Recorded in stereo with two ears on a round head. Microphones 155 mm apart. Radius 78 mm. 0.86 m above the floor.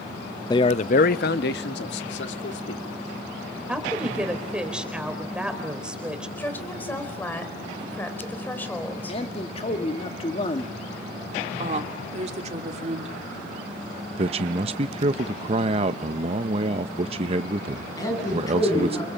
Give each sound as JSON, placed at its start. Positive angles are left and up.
{"t": 0.5, "sound": "a man speaking", "side_deg": 25, "distance_m": 0.7}
{"t": 3.7, "sound": "a woman speaking", "side_deg": -5, "distance_m": 4.0}
{"t": 6.4, "sound": "a woman speaking", "side_deg": 10, "distance_m": 4.5}
{"t": 9.1, "sound": "a man speaking", "side_deg": 35, "distance_m": 1.8}
{"t": 11.6, "sound": "a woman speaking", "side_deg": -40, "distance_m": 2.5}
{"t": 14.1, "sound": "a man speaking", "side_deg": -35, "distance_m": 0.6}
{"t": 18.0, "sound": "a man speaking", "side_deg": 20, "distance_m": 7.5}